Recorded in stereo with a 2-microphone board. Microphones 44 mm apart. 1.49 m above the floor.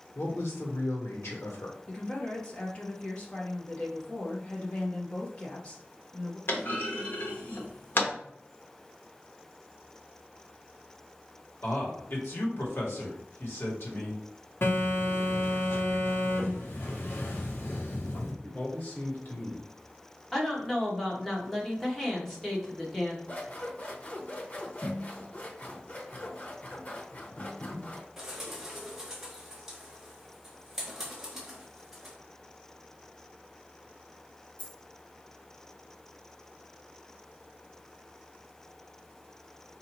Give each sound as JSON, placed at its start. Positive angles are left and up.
{"t": 0.1, "sound": "a man speaking", "side_deg": 75, "distance_m": 1.3}
{"t": 1.9, "sound": "a woman speaking", "side_deg": 35, "distance_m": 1.4}
{"t": 6.5, "sound": "a clunk", "side_deg": 55, "distance_m": 1.1}
{"t": 11.6, "sound": "a man speaking", "side_deg": 65, "distance_m": 1.5}
{"t": 14.6, "sound": "a phone buzzing", "side_deg": 65, "distance_m": 1.3}
{"t": 18.4, "sound": "a man speaking", "side_deg": 45, "distance_m": 1.8}
{"t": 20.3, "sound": "a woman speaking", "side_deg": 10, "distance_m": 1.3}
{"t": 23.3, "sound": "scissors", "side_deg": 40, "distance_m": 0.8}
{"t": 28.2, "sound": "a bird", "side_deg": -5, "distance_m": 1.5}
{"t": 34.6, "sound": "a dropped coin", "side_deg": 30, "distance_m": 0.9}